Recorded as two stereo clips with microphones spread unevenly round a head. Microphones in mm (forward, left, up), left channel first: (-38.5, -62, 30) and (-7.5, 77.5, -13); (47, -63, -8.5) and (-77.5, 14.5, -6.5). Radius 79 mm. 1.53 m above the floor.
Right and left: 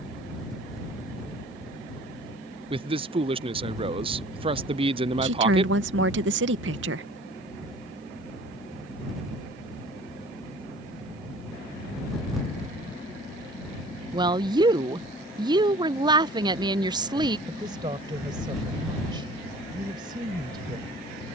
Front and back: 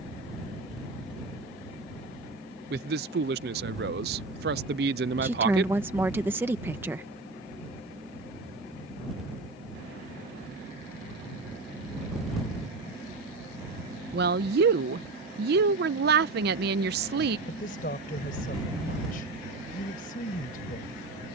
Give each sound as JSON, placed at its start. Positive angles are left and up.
{"t": 2.7, "sound": "a man speaking", "azimuth_deg": 120}
{"t": 5.2, "sound": "a woman speaking", "azimuth_deg": 70}
{"t": 14.1, "sound": "a woman speaking", "azimuth_deg": 145}
{"t": 17.5, "sound": "a woman speaking", "azimuth_deg": 10}